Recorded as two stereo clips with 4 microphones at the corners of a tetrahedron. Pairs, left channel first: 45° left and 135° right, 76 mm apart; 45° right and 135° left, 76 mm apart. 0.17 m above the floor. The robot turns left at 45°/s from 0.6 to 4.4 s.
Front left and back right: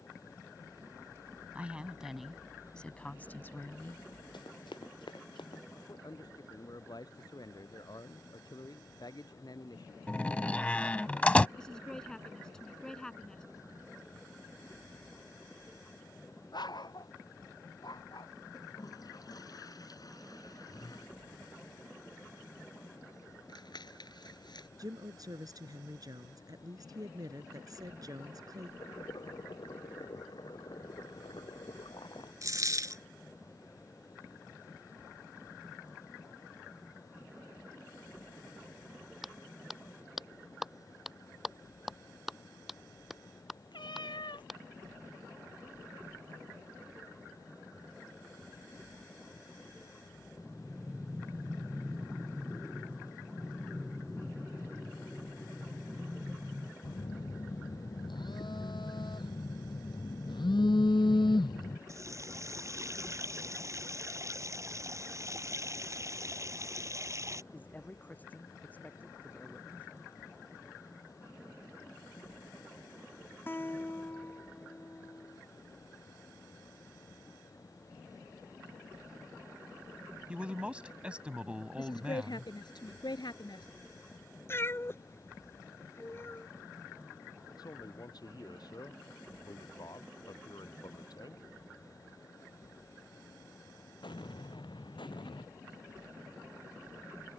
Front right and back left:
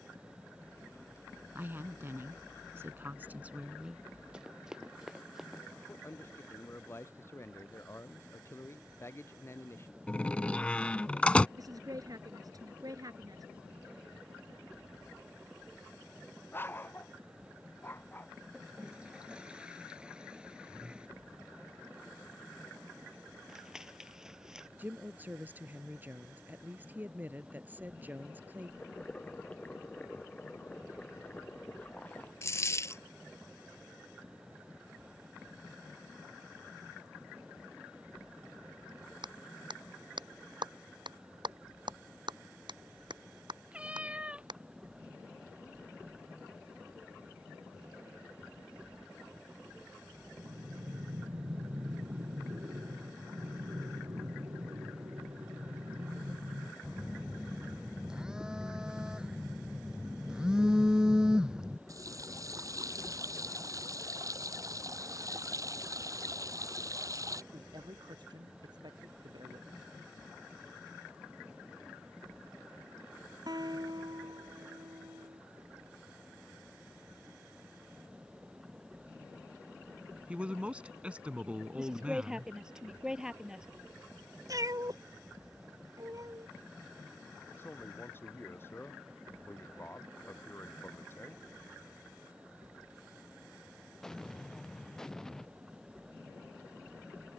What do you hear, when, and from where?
1.6 s a woman speaking: 170° left; by 4.0 s 55° left
4.3 s running footsteps: 60° left; by 5.6 s 50° left
5.7 s a man speaking: 10° left
10.1 s a door slam: straight ahead
11.6 s a woman speaking: 125° left
16.5 s a dog barking: 20° left
18.5 s a toilet flushing: 60° left
23.5 s crumpling: 55° left
24.8 s a woman speaking: 160° right
28.8 s boiling: 25° left
32.4 s a dropped coin: 95° right
39.2 s a clap: 135° left
43.7 s a cat meowing: 60° left
50.4 s breathing: 120° left
56.8 s a phone buzzing: 55° left
61.9 s a running tap: 175° left
67.5 s a man speaking: 115° left
73.5 s a guitar: 105° left
80.3 s a man speaking: straight behind
81.8 s a woman speaking: 55° left
84.5 s a cat meowing: 100° left
87.5 s a man speaking: 15° left
94.0 s an explosion: 40° left